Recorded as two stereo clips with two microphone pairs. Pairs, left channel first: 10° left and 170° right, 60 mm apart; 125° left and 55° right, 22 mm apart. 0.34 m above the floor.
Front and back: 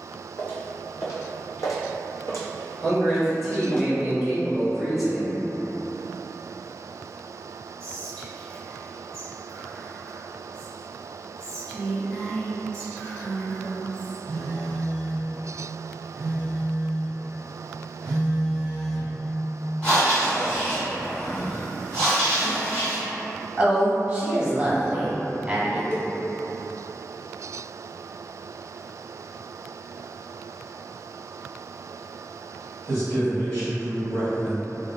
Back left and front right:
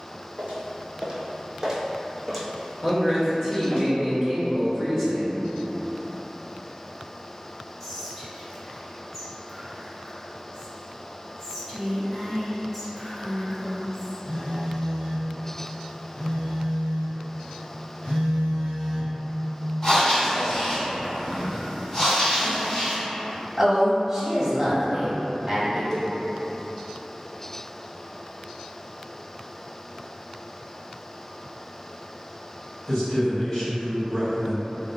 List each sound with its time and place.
0.4 s footsteps: 50° right, 0.7 m; by 3.8 s 65° left, 1.4 m
2.8 s a man speaking: 105° left, 1.2 m
7.8 s whispering: 45° left, 0.9 m
14.2 s a phone buzzing: 85° left, 1.7 m
19.8 s breathing: 80° left, 1.6 m
23.6 s a woman speaking: 110° right, 1.1 m
25.9 s a cowbell: 60° left, 0.6 m
32.9 s a man speaking: 60° left, 1.0 m